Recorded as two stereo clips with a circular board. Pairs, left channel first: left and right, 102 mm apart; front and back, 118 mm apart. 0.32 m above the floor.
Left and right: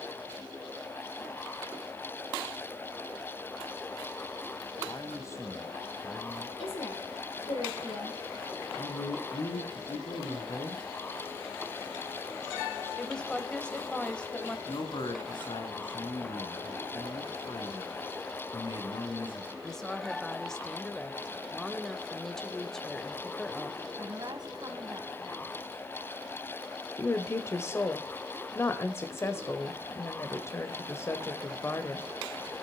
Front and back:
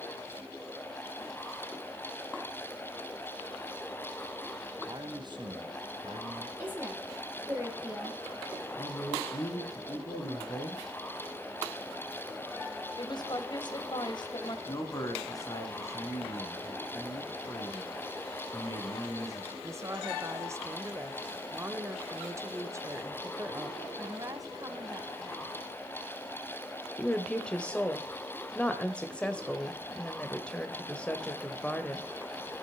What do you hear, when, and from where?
4.9 s a man speaking: 135° left, 2 m; by 6.5 s 170° left, 2.5 m
6.6 s a woman speaking: 110° left, 8.5 m
8.8 s a man speaking: 60° left, 4.5 m
13.0 s a woman speaking: 15° left, 1.8 m
14.7 s a man speaking: 55° left, 3.5 m
19.6 s a woman speaking: 170° left, 1.0 m
24.0 s a woman speaking: 125° right, 2 m
27.0 s a woman speaking: 70° left, 1.4 m